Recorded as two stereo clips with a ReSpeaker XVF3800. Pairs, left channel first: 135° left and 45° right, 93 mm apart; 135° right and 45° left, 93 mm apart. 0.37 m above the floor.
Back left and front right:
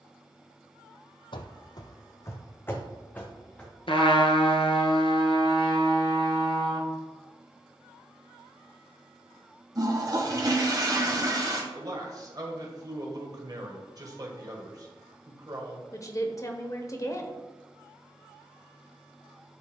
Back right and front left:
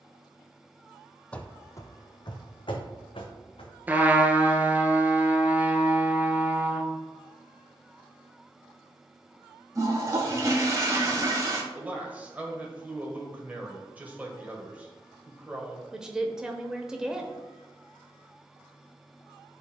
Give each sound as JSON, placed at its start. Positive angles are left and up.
{"t": 1.3, "sound": "running footsteps", "azimuth_deg": 150, "distance_m": 0.7}
{"t": 3.9, "sound": "a trumpet", "azimuth_deg": 115, "distance_m": 1.0}
{"t": 9.8, "sound": "a toilet flushing", "azimuth_deg": -5, "distance_m": 1.3}
{"t": 11.7, "sound": "a man speaking", "azimuth_deg": -20, "distance_m": 1.7}
{"t": 15.9, "sound": "a woman speaking", "azimuth_deg": 125, "distance_m": 0.9}